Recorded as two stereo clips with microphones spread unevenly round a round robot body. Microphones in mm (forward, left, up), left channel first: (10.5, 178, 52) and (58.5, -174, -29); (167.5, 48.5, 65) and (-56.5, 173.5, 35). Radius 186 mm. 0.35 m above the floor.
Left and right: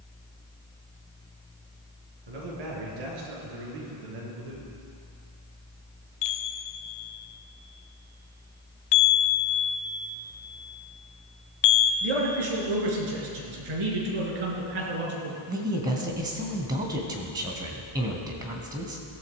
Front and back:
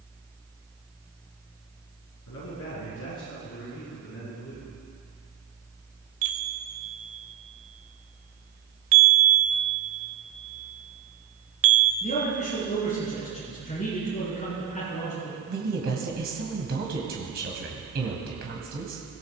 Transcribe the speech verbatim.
Another battery dashed up to the relief of the men in blue. The artificial over-suggestions which are needed to overcome the pathological... Lady Augusta is so indulgent to you children, interrupted Constance.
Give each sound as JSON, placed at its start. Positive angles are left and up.
{"t": 2.3, "sound": "a man speaking", "azimuth_deg": -70, "distance_m": 5.5}
{"t": 6.2, "sound": "a chime", "azimuth_deg": 130, "distance_m": 0.9}
{"t": 12.0, "sound": "a man speaking", "azimuth_deg": -100, "distance_m": 4.5}
{"t": 15.5, "sound": "a woman speaking", "azimuth_deg": -155, "distance_m": 2.0}